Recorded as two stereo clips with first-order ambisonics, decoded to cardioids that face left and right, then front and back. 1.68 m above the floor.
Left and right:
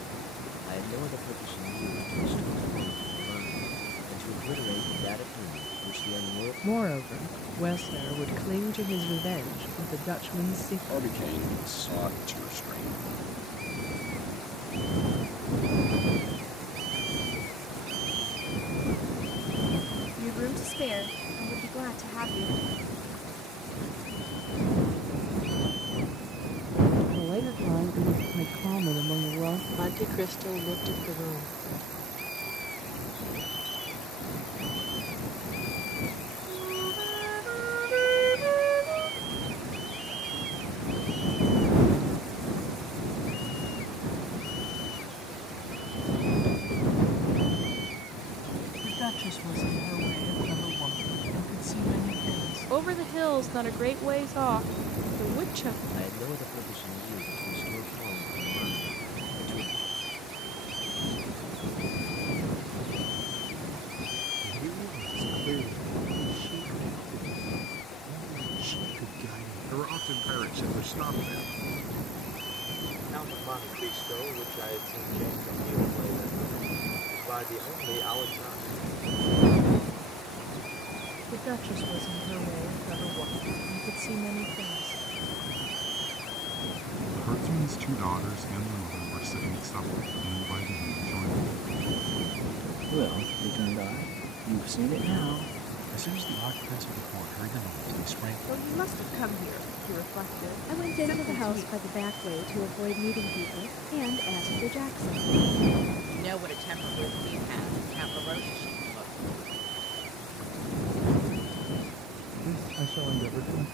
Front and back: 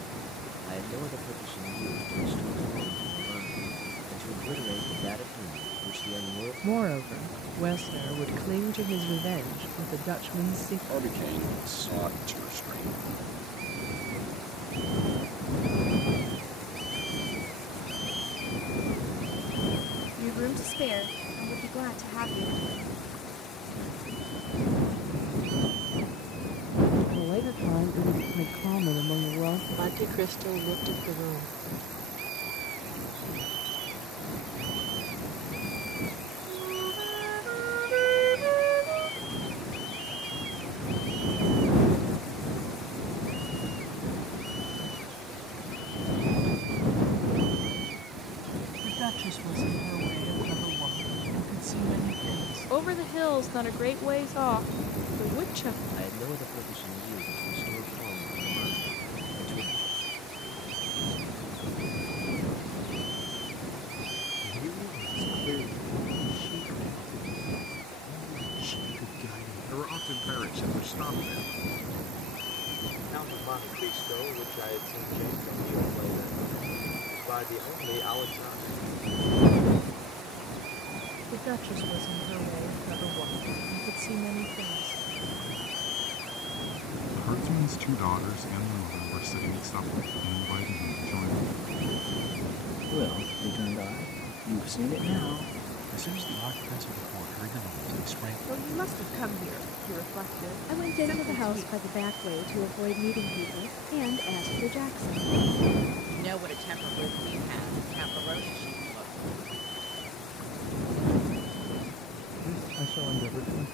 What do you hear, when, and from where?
0.7 s a man speaking: 100° left
6.6 s a woman speaking: 165° left
10.9 s a man speaking: 140° left
20.2 s a woman speaking: 25° left
27.1 s a woman speaking: 25° right
29.8 s a woman speaking: 175° left
36.5 s a flute: 145° right
48.8 s a woman speaking: 145° left
52.7 s a woman speaking: 40° right
55.9 s a man speaking: 45° left
64.4 s a man speaking: 50° right
69.7 s a man speaking: 65° right
73.1 s a man speaking: 10° right
81.3 s a woman speaking: 155° right
87.2 s a man speaking: 10° right
92.9 s a man speaking: 60° right
95.9 s a man speaking: 120° right
98.5 s a woman speaking: 95° left
100.7 s a woman speaking: 30° left
106.1 s a woman speaking: 140° right
112.4 s a man speaking: 65° right